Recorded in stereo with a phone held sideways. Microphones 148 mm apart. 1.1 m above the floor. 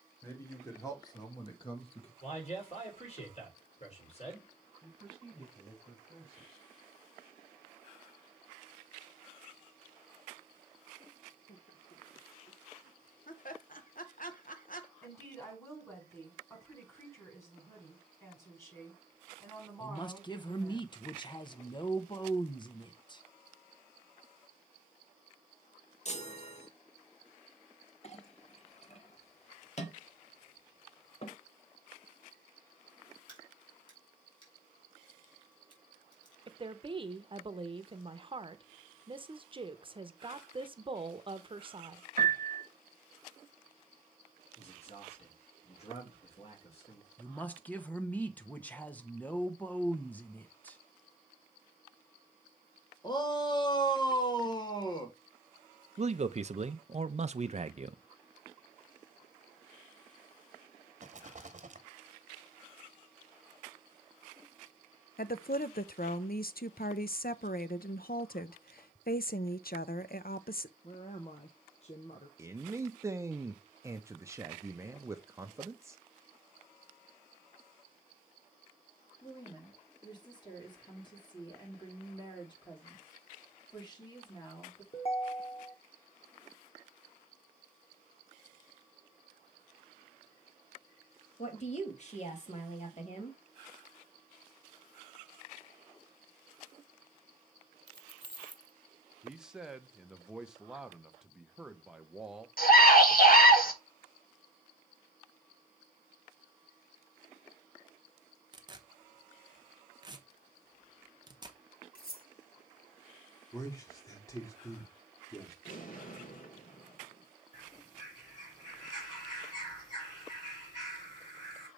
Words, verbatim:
Maybe you could help some when it comes to... Why, Jeff, I appreciate that, Gresham said. He proceeded to look refreshing. Indeed, I will wed thee. A pretty creature is the hoodie, answered she. And on the morrow... You must give her meat which has no bones in it. If there be, I believe, in my heart, Missus Jukes has got this bull of her side. He's exhausted and drunk with lack of sleep. You must give her meat which has no bones in it. Oh! Will you go peaceably, or must we drag you? At the foot of the throne, these two parties separated and halted, facing each other at opposite... Where am I? Jim muttered. Anything, answered the Shaggy Man with confidence. Rowena, your sister is come to see and bring you marriage presents, for she is now the... What do you? She asked, smiling up at him. He said, in a voice loud enough to be heard by Wall, "Say yes!" Gracious, that tastes good. Yes.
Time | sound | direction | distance
0.2 | a man speaking | 15° left (ahead or behind) | 2.5 m
2.2 | a man speaking | 45° left (ahead or behind) | 3.5 m
4.8 | a man speaking | 35° left (ahead or behind) | 5.5 m
11.5 | laughter | 65° left (ahead or behind) | 1.1 m
15.0 | a woman speaking | 15° left (ahead or behind) | 4.5 m
19.8 | a man speaking | 30° left (ahead or behind) | 0.8 m
26.1 | a chime | 45° left (ahead or behind) | 0.9 m
28.0 | a clink | 45° left (ahead or behind) | 1.0 m
33.3 | a crack | 30° left (ahead or behind) | 3.5 m
36.5 | a woman speaking | 35° right (ahead or behind) | 0.7 m
42.2 | a piano | 60° right (ahead or behind) | 1.0 m
44.6 | a man speaking | 45° left (ahead or behind) | 2.5 m
47.2 | a man speaking | 10° left (ahead or behind) | 0.9 m
53.0 | a shout | 30° left (ahead or behind) | 1.0 m
56.0 | a man speaking | 45° right (ahead or behind) | 0.5 m
61.0 | a rattle | 55° right (ahead or behind) | 0.9 m
65.2 | a woman speaking | 75° left (ahead or behind) | 0.5 m
70.8 | a woman speaking | 45° left (ahead or behind) | 0.7 m
72.4 | a man speaking | 20° right (ahead or behind) | 0.6 m
79.2 | a woman speaking | 30° left (ahead or behind) | 3 m
84.9 | a ringtone | 40° left (ahead or behind) | 1.1 m
91.4 | a woman speaking | 50° left (ahead or behind) | 2 m
97.9 | keys jangling | 30° left (ahead or behind) | 1.0 m
99.2 | a man speaking | 5° right (ahead or behind) | 0.8 m
102.6 | a scream | 70° left (ahead or behind) | 2.0 m
108.5 | tearing paper | 30° right (ahead or behind) | 0.9 m
112.0 | cutlery clinking | 80° left | 1.5 m
113.5 | a man speaking | 20° left (ahead or behind) | 2.5 m
115.7 | an explosion | 60° left (ahead or behind) | 1.5 m
117.5 | a bird | 30° left (ahead or behind) | 5.5 m